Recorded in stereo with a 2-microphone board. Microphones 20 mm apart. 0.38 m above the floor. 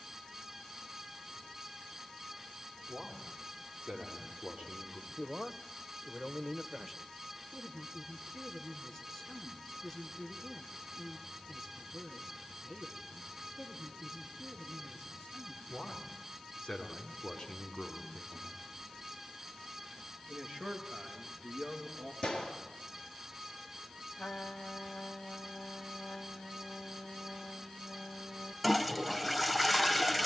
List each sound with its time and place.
2.9 s a man speaking: 45° right (ahead or behind), 7.5 m
5.1 s a man speaking: 10° right (ahead or behind), 0.9 m
7.5 s a woman speaking: 15° left (ahead or behind), 3 m
13.6 s a woman speaking: 5° right (ahead or behind), 7 m
15.7 s a man speaking: 40° left (ahead or behind), 4 m
18.3 s a cupboard door: 25° left (ahead or behind), 8.5 m
20.3 s a man speaking: 40° right (ahead or behind), 4 m
22.2 s a gunshot: 35° left (ahead or behind), 4 m
24.2 s a trumpet: 70° left (ahead or behind), 1.0 m
28.6 s a toilet flushing: 5° left (ahead or behind), 0.6 m